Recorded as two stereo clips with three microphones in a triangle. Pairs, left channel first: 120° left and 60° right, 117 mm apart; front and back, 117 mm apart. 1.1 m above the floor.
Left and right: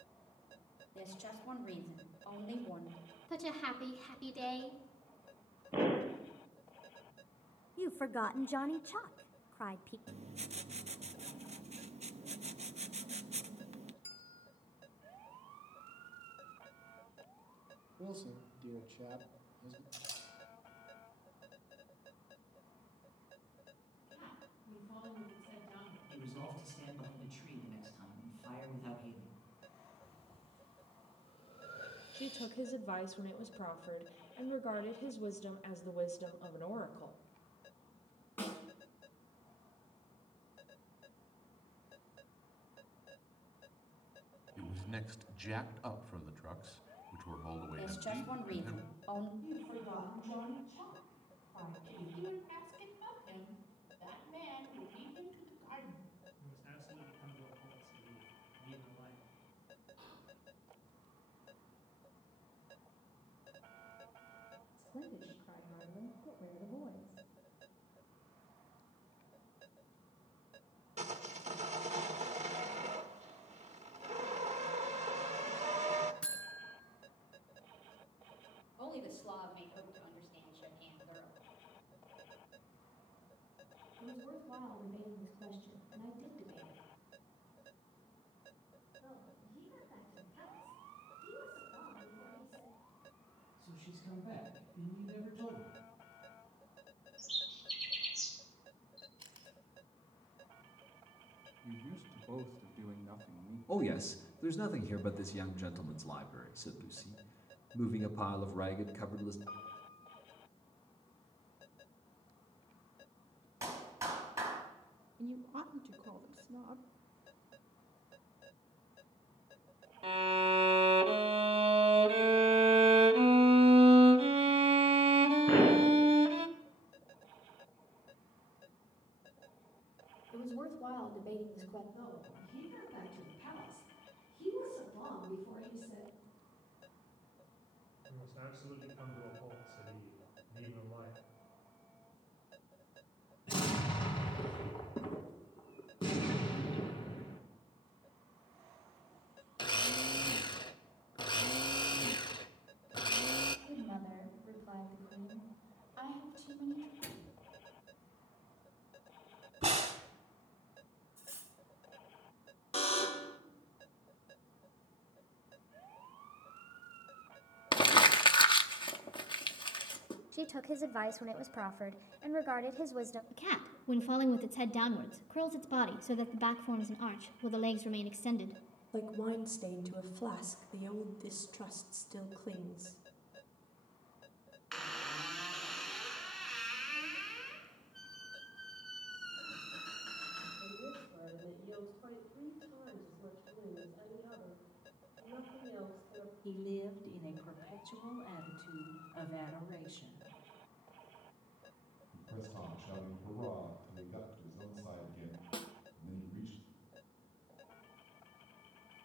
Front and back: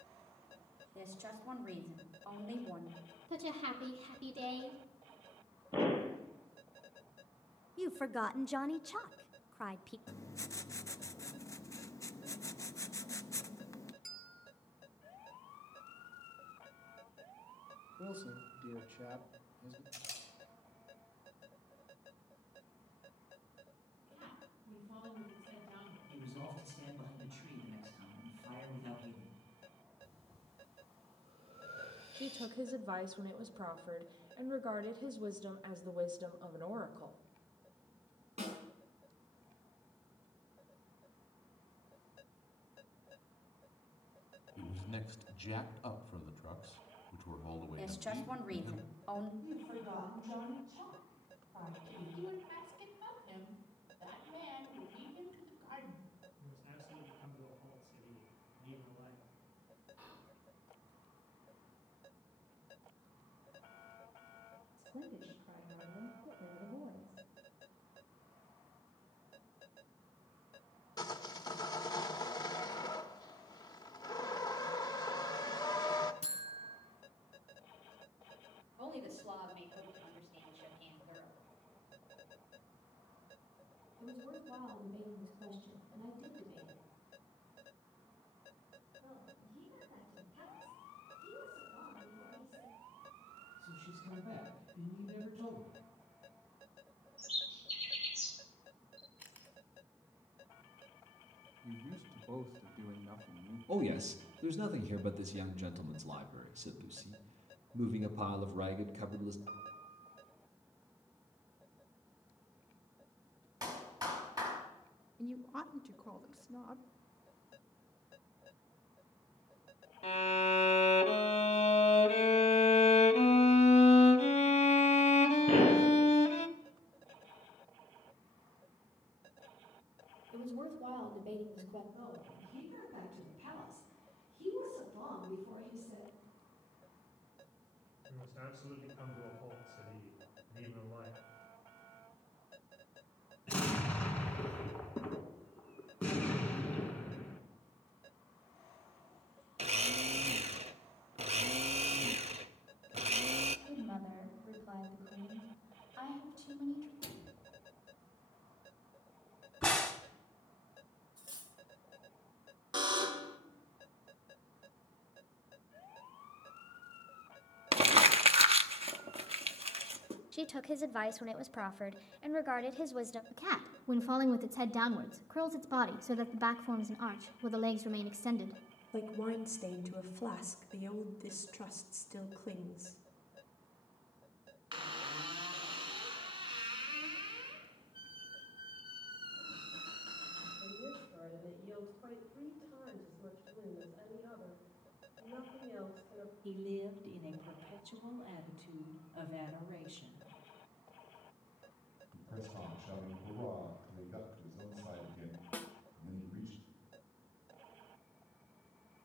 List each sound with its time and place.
0.9 s a woman speaking: 110° left, 3.5 m
3.3 s a woman speaking: 155° right, 3 m
5.7 s a pop: 130° right, 6 m
7.8 s a woman speaking: 85° left, 0.5 m
10.1 s writing: 65° right, 0.6 m
14.0 s a bell: 95° left, 3.5 m
18.0 s a man speaking: 105° right, 1.5 m
19.9 s a camera shutter: 115° right, 7.5 m
24.0 s a woman speaking: 175° left, 6.5 m
26.1 s a man speaking: 155° right, 9 m
30.0 s breathing: 150° left, 3.5 m
32.1 s a woman speaking: 130° left, 1.4 m
38.4 s a snare drum: 170° right, 6.5 m
44.6 s a man speaking: 30° left, 1.9 m
47.8 s a woman speaking: 95° left, 2 m
49.4 s a woman speaking: 125° left, 6.5 m
51.8 s a woman speaking: 135° left, 7.5 m
56.4 s a man speaking: 175° right, 9 m
60.0 s whispering: 105° right, 3 m
64.8 s a woman speaking: 170° left, 2 m
71.0 s sawing: 55° right, 1.2 m
76.2 s a buzzer: 160° right, 3.5 m
78.8 s a woman speaking: 160° left, 5.5 m
84.0 s a woman speaking: 135° right, 7 m
89.0 s a woman speaking: 165° right, 6.5 m
93.6 s a man speaking: 170° left, 9 m
97.2 s a bird: 155° right, 5.5 m
99.0 s a camera shutter: 105° right, 3 m
101.6 s a man speaking: 120° right, 1.6 m
103.7 s a man speaking: 175° right, 1.4 m
109.5 s a piano: 175° left, 2 m
113.6 s a clap: 125° right, 5 m
115.2 s a woman speaking: 90° right, 1.3 m
120.0 s a violin: 25° right, 1.2 m
125.5 s a pop: 175° right, 5.5 m
130.3 s a woman speaking: straight behind, 3.5 m
131.9 s a woman speaking: 165° left, 9 m
138.1 s a man speaking: 115° right, 5 m
143.5 s an explosion: 80° left, 2.5 m
149.6 s a blender: 165° left, 0.6 m
153.7 s a woman speaking: 120° right, 5 m
157.0 s a microwave: 45° left, 1.7 m
159.6 s a crack: 85° right, 2 m
161.2 s cutlery clinking: 130° right, 1.1 m
162.7 s a buzzer: 135° left, 1.2 m
167.7 s crumpling: 160° left, 0.9 m
170.3 s a woman speaking: 95° right, 0.5 m
173.3 s a woman speaking: 120° left, 0.9 m
178.9 s a woman speaking: 65° left, 2 m
184.7 s a squeak: 155° right, 1.6 m
190.6 s a woman speaking: 115° right, 5 m
196.4 s a woman speaking: 170° left, 3 m
202.1 s a man speaking: 120° left, 5.5 m
205.5 s a snare drum: 75° left, 0.9 m